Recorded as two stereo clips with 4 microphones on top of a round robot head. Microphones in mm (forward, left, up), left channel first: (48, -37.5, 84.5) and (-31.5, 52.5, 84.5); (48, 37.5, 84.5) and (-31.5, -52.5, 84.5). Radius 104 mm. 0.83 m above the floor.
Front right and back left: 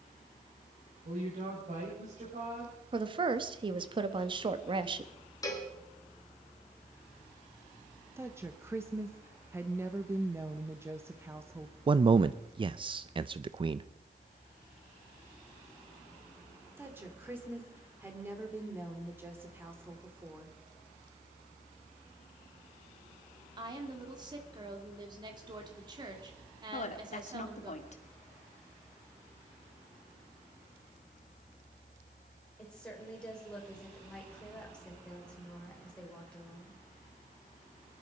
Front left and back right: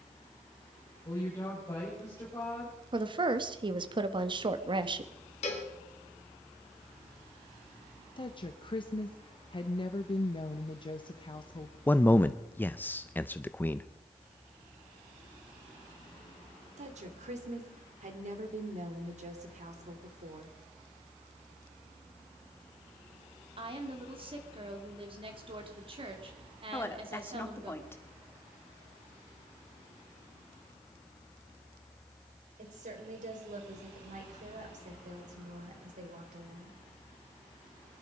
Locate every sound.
1.1 s a woman speaking: 115° left, 5 m
2.9 s a woman speaking: straight behind, 1.1 m
5.4 s a cowbell: 15° left, 2 m
8.2 s a woman speaking: 70° left, 1.1 m
11.9 s a man speaking: 115° left, 0.5 m
16.8 s a woman speaking: 155° right, 2.5 m
23.6 s a woman speaking: 175° right, 3 m
26.7 s a woman speaking: 25° right, 1.7 m
32.6 s a woman speaking: 130° right, 4.5 m